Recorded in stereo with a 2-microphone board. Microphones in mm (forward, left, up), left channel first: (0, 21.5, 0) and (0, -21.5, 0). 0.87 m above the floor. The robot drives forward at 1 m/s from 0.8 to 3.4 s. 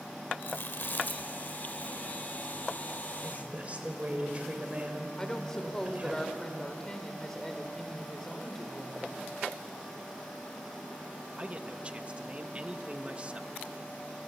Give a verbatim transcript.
That's the way to treat a man. I don't suppose that our friend D'Artagnan has any opinion of his own to the I get no chance to name anything myself.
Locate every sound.
0.4 s chewing: 55° left (ahead or behind), 1.4 m; by 3.1 s 20° left (ahead or behind), 3.5 m
3.2 s a woman speaking: 35° right (ahead or behind), 3.5 m
5.2 s a woman speaking: 15° left (ahead or behind), 3 m
11.4 s a man speaking: 30° right (ahead or behind), 1.1 m